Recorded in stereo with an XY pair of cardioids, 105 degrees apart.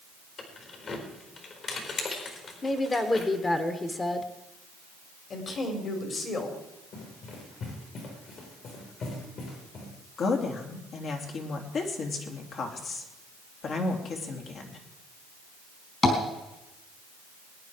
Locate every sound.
0.4 s keys jangling: 50° left, 4.5 m
2.6 s a woman speaking: 25° left, 1.7 m
5.3 s a woman speaking: 50° left, 4.5 m
6.9 s running footsteps: 60° left, 7 m
10.2 s a woman speaking: 55° left, 3 m
16.0 s tapping: 40° left, 4.5 m